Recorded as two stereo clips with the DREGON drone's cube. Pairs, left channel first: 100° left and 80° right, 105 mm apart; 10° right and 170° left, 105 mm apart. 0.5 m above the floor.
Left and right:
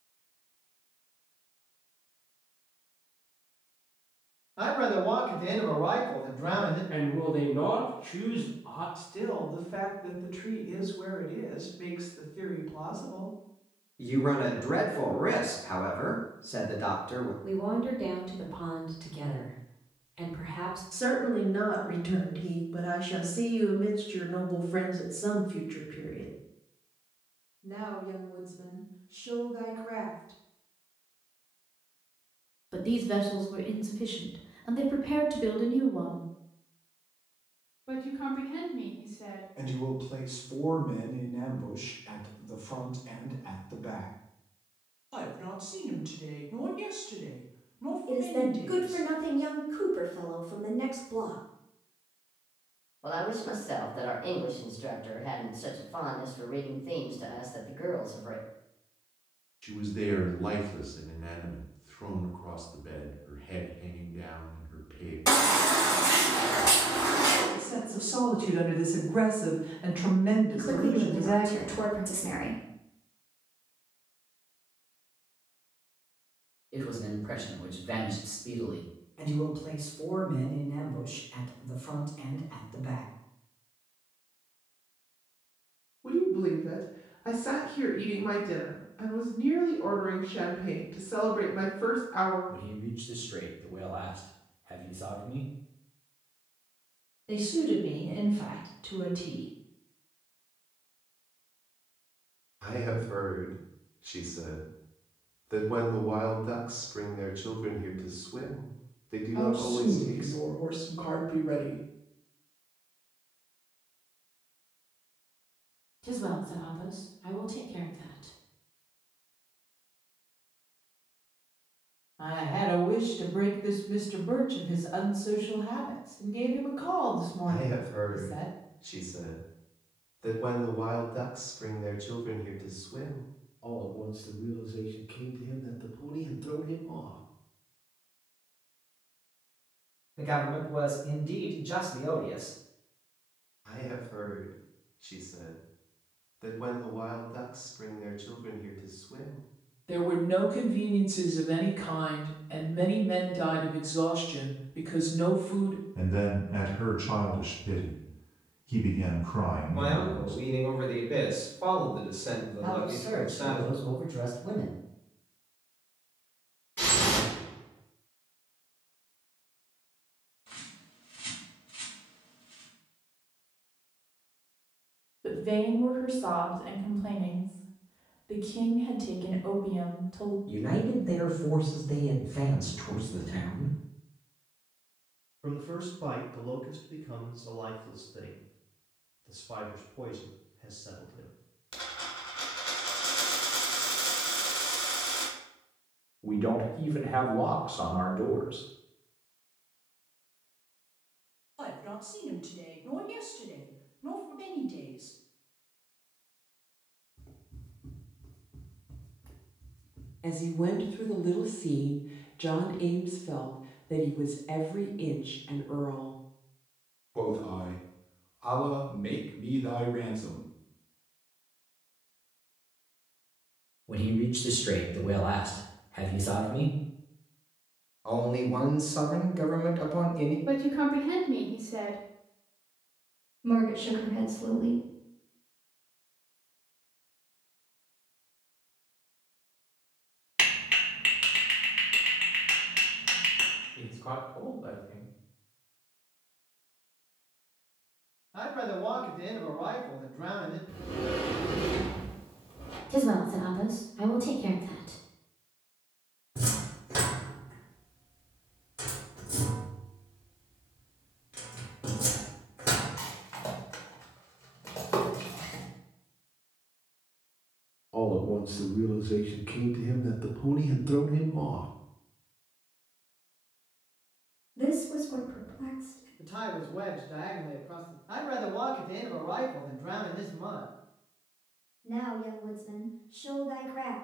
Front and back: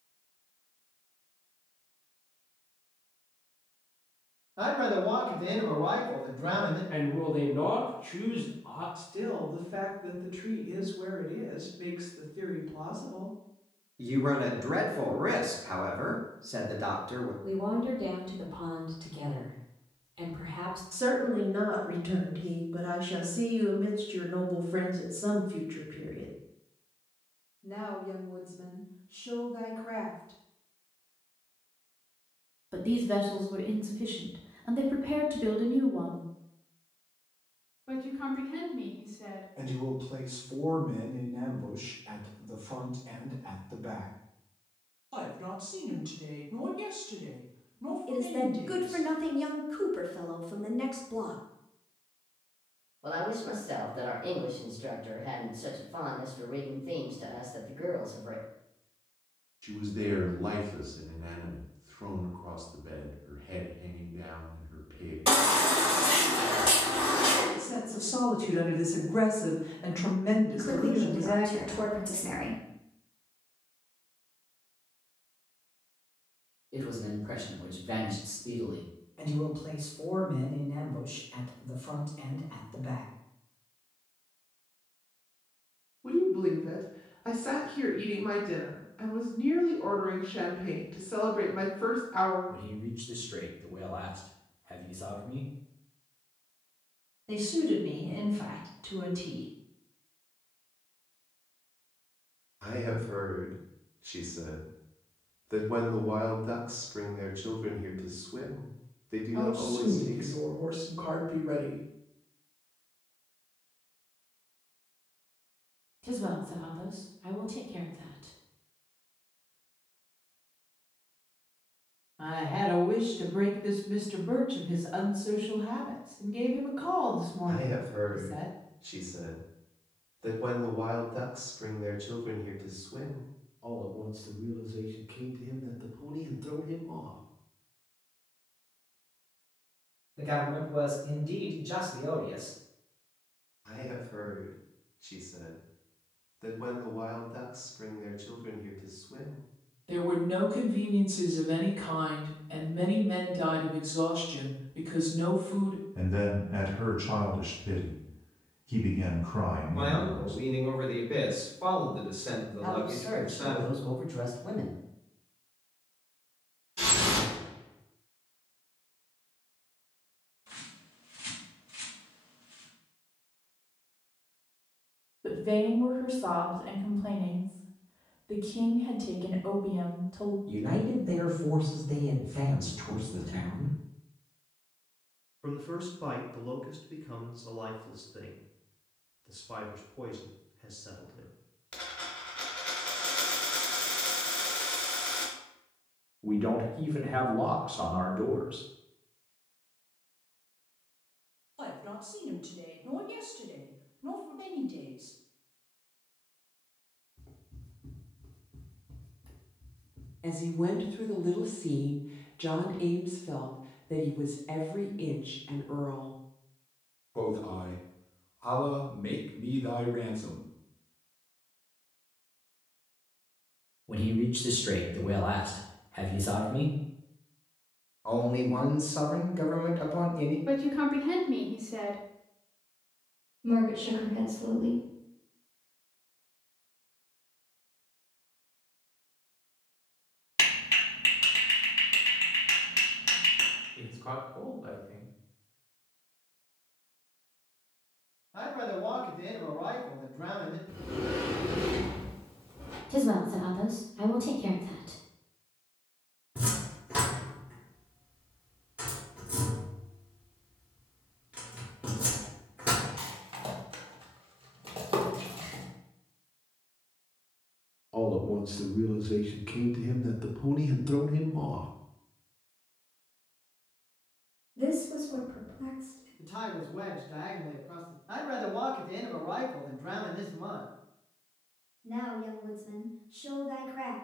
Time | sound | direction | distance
4.6 | a man speaking | 170° right | 1.2 m
6.9 | a man speaking | 40° left | 0.8 m
8.9 | a woman speaking | straight behind | 1.3 m
14.0 | a man speaking | 145° left | 0.8 m
17.4 | a woman speaking | 165° right | 1.2 m
20.9 | a woman speaking | straight behind | 0.9 m
27.6 | a woman speaking | 60° right | 1.1 m
32.7 | a woman speaking | 160° right | 0.7 m
37.9 | a woman speaking | 85° left | 1.0 m
39.5 | a man speaking | 145° left | 1.9 m
45.1 | a woman speaking | 160° right | 1.0 m
48.1 | a woman speaking | 95° right | 0.8 m
53.0 | a woman speaking | 160° left | 1.7 m
59.6 | a man speaking | 175° right | 0.8 m
65.3 | a baby crying | 150° left | 1.5 m
67.5 | a woman speaking | 25° right | 0.8 m
70.5 | a woman speaking | 60° left | 0.8 m
76.7 | a man speaking | 170° left | 1.7 m
79.2 | a man speaking | 45° left | 1.5 m
86.0 | a woman speaking | 60° left | 0.8 m
92.5 | a man speaking | 135° right | 1.0 m
97.3 | a woman speaking | 145° right | 1.5 m
102.6 | a man speaking | 140° right | 0.9 m
109.3 | a woman speaking | 115° left | 1.6 m
116.0 | a woman speaking | 110° left | 1.2 m
122.2 | a woman speaking | 100° left | 1.1 m
127.5 | a man speaking | 170° left | 1.8 m
133.6 | a man speaking | 115° left | 1.2 m
140.2 | a man speaking | 150° right | 1.5 m
143.7 | a man speaking | 30° left | 1.1 m
149.9 | a woman speaking | 160° left | 1.9 m
155.9 | a man speaking | 130° right | 1.2 m
159.7 | a man speaking | 135° right | 1.4 m
162.6 | a man speaking | 95° right | 1.2 m
166.8 | dripping | 170° left | 1.8 m
170.5 | a bird | 115° left | 1.4 m
175.2 | a woman speaking | 165° right | 1.2 m
180.5 | a man speaking | 160° left | 1.5 m
185.4 | a man speaking | 100° right | 1.0 m
191.7 | a dropped coin | 70° left | 1.1 m
196.2 | a man speaking | 130° right | 0.7 m
201.6 | a woman speaking | 175° right | 1.4 m
207.2 | footsteps | 115° left | 1.3 m
210.2 | a woman speaking | 45° left | 0.7 m
217.2 | a man speaking | 15° right | 0.8 m
223.9 | a man speaking | 50° left | 0.8 m
228.1 | a man speaking | 5° left | 0.7 m
230.5 | a woman speaking | 110° right | 1.0 m
233.4 | a woman speaking | 165° left | 1.3 m
240.4 | a clap | 10° right | 0.9 m
243.8 | a man speaking | 85° left | 1.4 m
248.3 | a man speaking | 20° right | 1.0 m
250.7 | a sliding door | 110° left | 0.8 m
252.9 | a woman speaking | 125° left | 1.2 m
256.4 | a cupboard door | 125° right | 1.2 m
263.0 | a rattle | 155° left | 0.6 m
267.9 | a man speaking | 60° left | 0.7 m
274.6 | a woman speaking | 165° left | 2.0 m
276.2 | a man speaking | 5° right | 1.3 m
278.1 | a man speaking | 130° right | 1.3 m
281.8 | a woman speaking | 150° left | 1.2 m